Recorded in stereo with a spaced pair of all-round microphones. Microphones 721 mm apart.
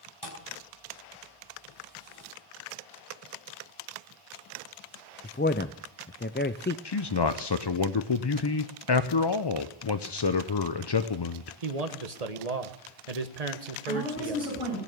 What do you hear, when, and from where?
0.2 s a thud: 35° left (ahead or behind), 3 m
5.2 s a man speaking: 15° left (ahead or behind), 0.5 m
6.8 s a man speaking: 40° left (ahead or behind), 0.6 m
11.6 s a man speaking: 65° right (ahead or behind), 1.4 m
13.9 s a woman speaking: 40° left (ahead or behind), 7.5 m